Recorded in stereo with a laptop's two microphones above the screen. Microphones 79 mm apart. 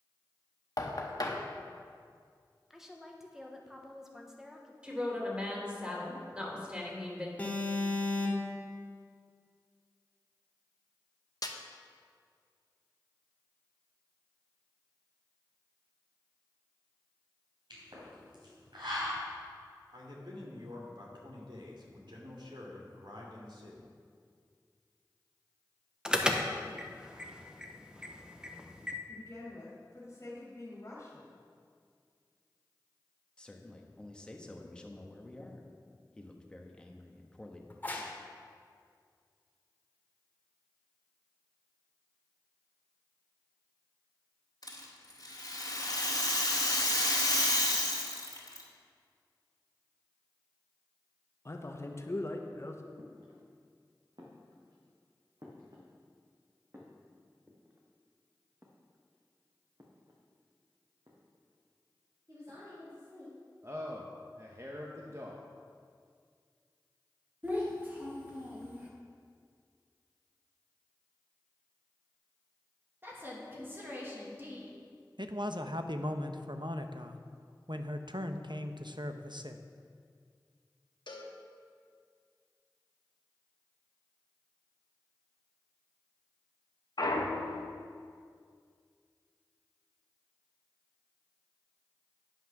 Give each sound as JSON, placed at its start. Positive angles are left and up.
{"t": 0.8, "sound": "knocking", "side_deg": 55, "distance_m": 0.8}
{"t": 2.7, "sound": "a woman speaking", "side_deg": -5, "distance_m": 0.9}
{"t": 4.8, "sound": "a woman speaking", "side_deg": -15, "distance_m": 2.5}
{"t": 7.4, "sound": "an alarm", "side_deg": 20, "distance_m": 2.0}
{"t": 11.4, "sound": "a snare drum", "side_deg": 50, "distance_m": 0.8}
{"t": 17.7, "sound": "a pop", "side_deg": -85, "distance_m": 3.0}
{"t": 19.9, "sound": "a man speaking", "side_deg": -75, "distance_m": 2.5}
{"t": 26.1, "sound": "an alarm", "side_deg": -10, "distance_m": 0.8}
{"t": 29.1, "sound": "a woman speaking", "side_deg": 40, "distance_m": 1.9}
{"t": 33.4, "sound": "a man speaking", "side_deg": 10, "distance_m": 1.3}
{"t": 37.7, "sound": "a crack", "side_deg": 25, "distance_m": 1.5}
{"t": 44.6, "sound": "a rattle", "side_deg": 60, "distance_m": 2.0}
{"t": 51.5, "sound": "a man speaking", "side_deg": 35, "distance_m": 0.9}
{"t": 53.0, "sound": "footsteps", "side_deg": -70, "distance_m": 3.5}
{"t": 57.5, "sound": "footsteps", "side_deg": -25, "distance_m": 3.0}
{"t": 62.3, "sound": "a woman speaking", "side_deg": -45, "distance_m": 1.8}
{"t": 63.6, "sound": "a man speaking", "side_deg": -40, "distance_m": 0.9}
{"t": 67.4, "sound": "a child speaking", "side_deg": -20, "distance_m": 0.7}
{"t": 73.0, "sound": "a woman speaking", "side_deg": -25, "distance_m": 1.3}
{"t": 75.2, "sound": "a man speaking", "side_deg": -75, "distance_m": 0.6}
{"t": 81.1, "sound": "a cowbell", "side_deg": 75, "distance_m": 1.0}
{"t": 87.0, "sound": "a clunk", "side_deg": 60, "distance_m": 1.0}